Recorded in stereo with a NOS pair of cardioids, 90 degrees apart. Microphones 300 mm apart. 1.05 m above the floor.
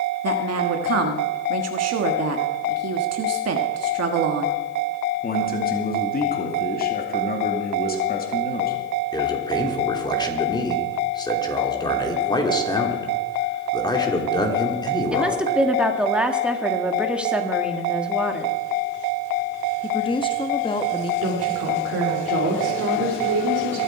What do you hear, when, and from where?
0.2 s a woman speaking: 55° right, 1.5 m
5.2 s a man speaking: 30° left, 2.5 m
9.1 s a man speaking: 15° left, 3 m
15.1 s a woman speaking: 5° right, 2 m
19.8 s a woman speaking: 15° left, 1.6 m
21.2 s a woman speaking: 55° right, 3 m